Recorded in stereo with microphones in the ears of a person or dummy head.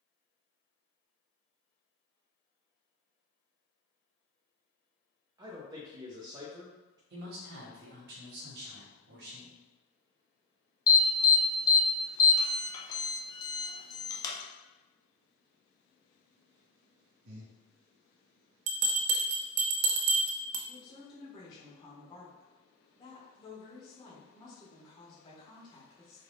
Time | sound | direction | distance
5.4 | a man speaking | 15° right (ahead or behind) | 0.6 m
7.1 | a man speaking | 55° right (ahead or behind) | 1.3 m
10.9 | an alarm | 25° left (ahead or behind) | 0.7 m
17.2 | breathing | 55° right (ahead or behind) | 0.9 m
18.7 | a bell | 85° right | 0.5 m
20.7 | a woman speaking | 30° left (ahead or behind) | 1.5 m